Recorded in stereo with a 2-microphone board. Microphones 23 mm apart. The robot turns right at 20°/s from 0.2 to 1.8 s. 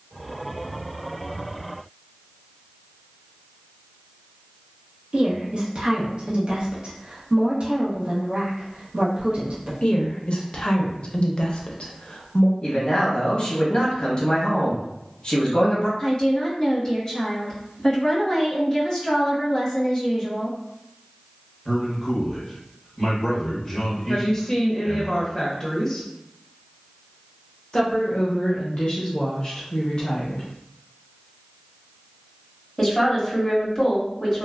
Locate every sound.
5.1 s a woman speaking: 45° right (ahead or behind), 0.7 m
9.8 s a woman speaking: 50° left (ahead or behind), 0.5 m
12.6 s a man speaking: 40° left (ahead or behind), 0.8 m
16.0 s a woman speaking: 30° left (ahead or behind), 1.3 m
21.6 s a man speaking: 10° left (ahead or behind), 1.4 m
24.1 s a woman speaking: 20° left (ahead or behind), 1.0 m
27.7 s a woman speaking: 40° left (ahead or behind), 0.6 m
32.8 s a woman speaking: 15° left (ahead or behind), 1.6 m